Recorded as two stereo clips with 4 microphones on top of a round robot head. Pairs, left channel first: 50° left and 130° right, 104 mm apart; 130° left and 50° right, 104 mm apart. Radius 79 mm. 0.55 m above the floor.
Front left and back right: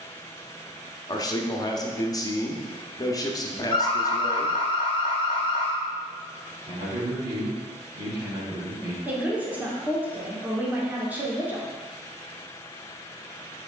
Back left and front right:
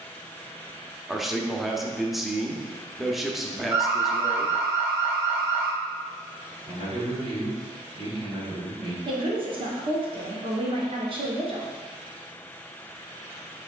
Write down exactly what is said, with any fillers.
Our signal hasn't been seen. No ships have passed this way. Another review. You can have a review. In Greece, it's not cold today, or we might have a chilly winter.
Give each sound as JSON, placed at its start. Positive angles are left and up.
{"t": 1.1, "sound": "a man speaking", "azimuth_deg": 35, "distance_m": 1.1}
{"t": 3.7, "sound": "an alarm", "azimuth_deg": 20, "distance_m": 2.0}
{"t": 6.6, "sound": "a man speaking", "azimuth_deg": -80, "distance_m": 3.0}
{"t": 9.1, "sound": "a woman speaking", "azimuth_deg": -55, "distance_m": 1.8}